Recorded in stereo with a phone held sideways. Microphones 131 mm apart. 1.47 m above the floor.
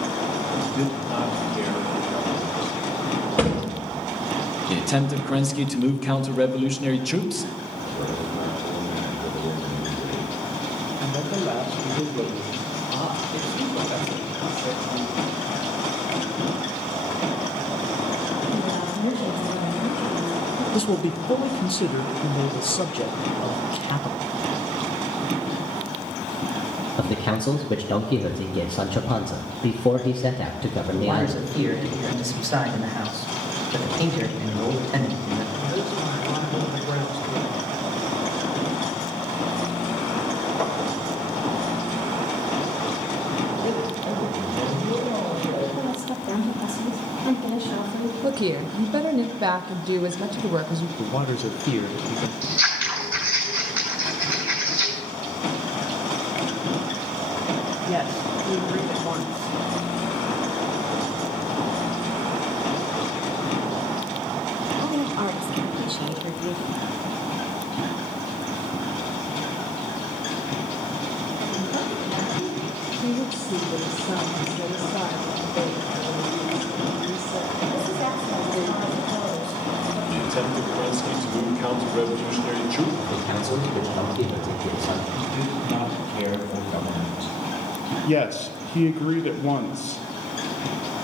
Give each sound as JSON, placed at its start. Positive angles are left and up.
{"t": 0.6, "sound": "a man speaking", "side_deg": 10, "distance_m": 1.5}
{"t": 3.4, "sound": "a thud", "side_deg": 15, "distance_m": 2.0}
{"t": 4.7, "sound": "a man speaking", "side_deg": 0, "distance_m": 0.9}
{"t": 7.7, "sound": "a man speaking", "side_deg": 55, "distance_m": 1.9}
{"t": 11.0, "sound": "a man speaking", "side_deg": 10, "distance_m": 1.2}
{"t": 12.9, "sound": "a man speaking", "side_deg": 55, "distance_m": 3.0}
{"t": 18.5, "sound": "a woman speaking", "side_deg": 80, "distance_m": 3.0}
{"t": 20.7, "sound": "a man speaking", "side_deg": 45, "distance_m": 0.6}
{"t": 27.0, "sound": "a man speaking", "side_deg": 40, "distance_m": 0.7}
{"t": 30.9, "sound": "a man speaking", "side_deg": -25, "distance_m": 2.0}
{"t": 35.5, "sound": "a man speaking", "side_deg": 40, "distance_m": 2.0}
{"t": 40.6, "sound": "tapping", "side_deg": 15, "distance_m": 2.0}
{"t": 43.6, "sound": "a man speaking", "side_deg": 85, "distance_m": 4.0}
{"t": 45.8, "sound": "a woman speaking", "side_deg": 40, "distance_m": 2.0}
{"t": 48.2, "sound": "a woman speaking", "side_deg": -35, "distance_m": 0.5}
{"t": 51.0, "sound": "a man speaking", "side_deg": 60, "distance_m": 0.6}
{"t": 52.4, "sound": "scissors", "side_deg": -15, "distance_m": 3.5}
{"t": 57.9, "sound": "a man speaking", "side_deg": 5, "distance_m": 0.8}
{"t": 64.8, "sound": "a woman speaking", "side_deg": -40, "distance_m": 0.7}
{"t": 71.4, "sound": "a woman speaking", "side_deg": 80, "distance_m": 3.5}
{"t": 73.0, "sound": "a woman speaking", "side_deg": 55, "distance_m": 1.7}
{"t": 77.7, "sound": "a woman speaking", "side_deg": 70, "distance_m": 5.0}
{"t": 80.1, "sound": "a man speaking", "side_deg": -10, "distance_m": 1.6}
{"t": 83.0, "sound": "a man speaking", "side_deg": 60, "distance_m": 1.6}
{"t": 85.1, "sound": "a man speaking", "side_deg": 70, "distance_m": 3.5}
{"t": 88.1, "sound": "a man speaking", "side_deg": 60, "distance_m": 0.7}